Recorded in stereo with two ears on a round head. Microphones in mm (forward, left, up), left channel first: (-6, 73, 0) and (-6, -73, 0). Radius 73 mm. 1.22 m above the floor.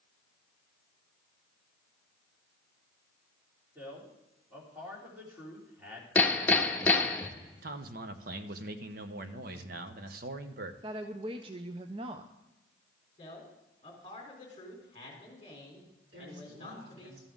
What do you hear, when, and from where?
3.8 s a man speaking: 10° right (ahead or behind), 3.5 m
6.2 s hammering: 10° left (ahead or behind), 0.7 m
7.6 s a man speaking: 60° right (ahead or behind), 0.9 m
10.8 s a woman speaking: 35° right (ahead or behind), 0.5 m
13.2 s a man speaking: 25° left (ahead or behind), 3.5 m
16.1 s a woman speaking: 85° right, 4 m